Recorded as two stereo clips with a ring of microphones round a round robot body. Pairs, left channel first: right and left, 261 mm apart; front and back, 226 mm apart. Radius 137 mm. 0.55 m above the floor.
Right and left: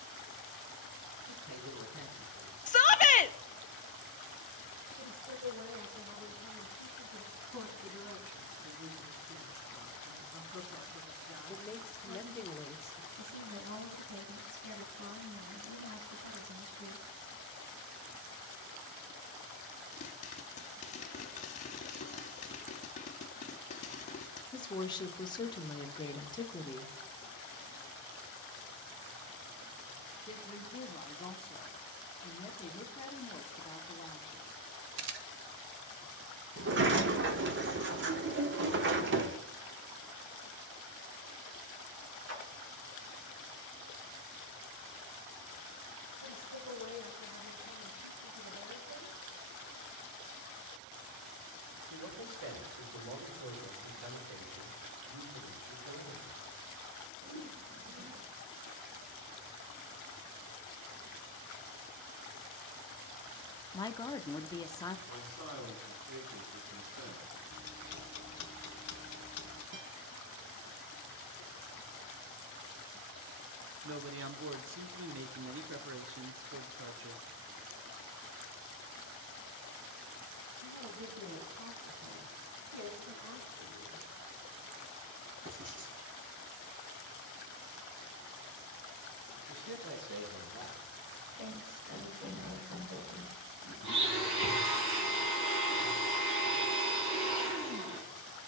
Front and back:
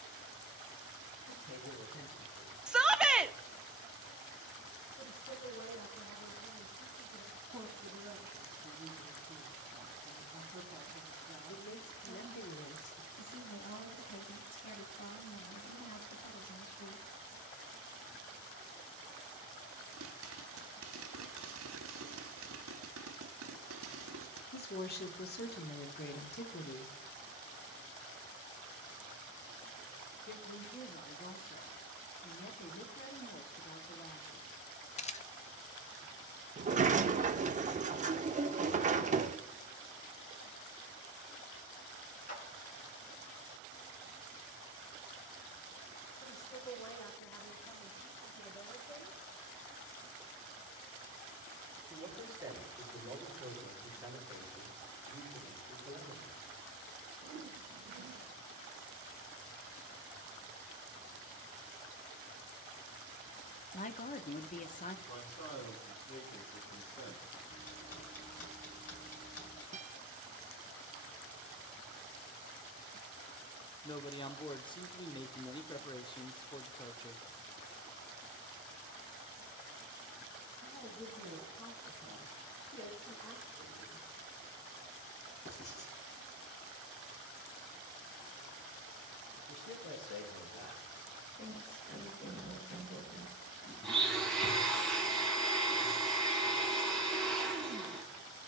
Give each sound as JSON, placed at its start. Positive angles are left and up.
{"t": 1.3, "sound": "a man speaking", "azimuth_deg": 40, "distance_m": 7.0}
{"t": 2.7, "sound": "a shout", "azimuth_deg": -95, "distance_m": 0.7}
{"t": 5.0, "sound": "a woman speaking", "azimuth_deg": 40, "distance_m": 3.0}
{"t": 7.3, "sound": "a woman speaking", "azimuth_deg": 100, "distance_m": 4.5}
{"t": 11.5, "sound": "a man speaking", "azimuth_deg": -10, "distance_m": 1.4}
{"t": 13.2, "sound": "a woman speaking", "azimuth_deg": 50, "distance_m": 4.0}
{"t": 19.9, "sound": "a pop", "azimuth_deg": -150, "distance_m": 0.6}
{"t": 24.5, "sound": "a woman speaking", "azimuth_deg": -20, "distance_m": 1.3}
{"t": 30.3, "sound": "a woman speaking", "azimuth_deg": -30, "distance_m": 1.7}
{"t": 35.0, "sound": "a camera shutter", "azimuth_deg": 60, "distance_m": 0.9}
{"t": 36.6, "sound": "a sliding door", "azimuth_deg": 130, "distance_m": 0.9}
{"t": 42.3, "sound": "a clap", "azimuth_deg": 50, "distance_m": 6.0}
{"t": 46.2, "sound": "a woman speaking", "azimuth_deg": 75, "distance_m": 3.5}
{"t": 51.9, "sound": "a man speaking", "azimuth_deg": 100, "distance_m": 5.0}
{"t": 57.2, "sound": "a whoosh", "azimuth_deg": 140, "distance_m": 0.9}
{"t": 63.7, "sound": "a woman speaking", "azimuth_deg": -25, "distance_m": 0.8}
{"t": 65.1, "sound": "a man speaking", "azimuth_deg": 55, "distance_m": 6.5}
{"t": 67.5, "sound": "ticking", "azimuth_deg": -60, "distance_m": 2.0}
{"t": 69.7, "sound": "a guitar", "azimuth_deg": 125, "distance_m": 0.9}
{"t": 73.8, "sound": "a man speaking", "azimuth_deg": 65, "distance_m": 1.2}
{"t": 80.6, "sound": "a woman speaking", "azimuth_deg": 75, "distance_m": 5.0}
{"t": 85.5, "sound": "writing", "azimuth_deg": 45, "distance_m": 6.0}
{"t": 89.4, "sound": "a man speaking", "azimuth_deg": 40, "distance_m": 7.0}
{"t": 91.4, "sound": "a woman speaking", "azimuth_deg": 45, "distance_m": 7.0}
{"t": 93.8, "sound": "a blender", "azimuth_deg": 85, "distance_m": 4.0}